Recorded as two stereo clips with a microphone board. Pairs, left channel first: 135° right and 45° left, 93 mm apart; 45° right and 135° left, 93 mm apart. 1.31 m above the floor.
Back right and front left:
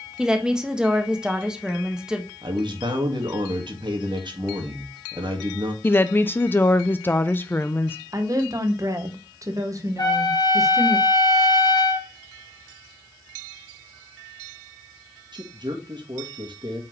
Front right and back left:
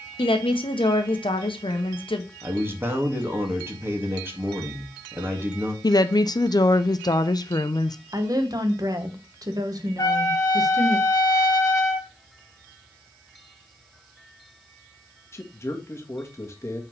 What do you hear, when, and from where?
0.2 s a woman speaking: 35° right, 1.4 m
2.4 s a man speaking: 70° left, 2 m
5.8 s a woman speaking: 75° right, 0.5 m
8.1 s a woman speaking: 90° left, 1.4 m
10.0 s a trumpet: 95° right, 3 m
15.3 s a man speaking: 15° left, 1.6 m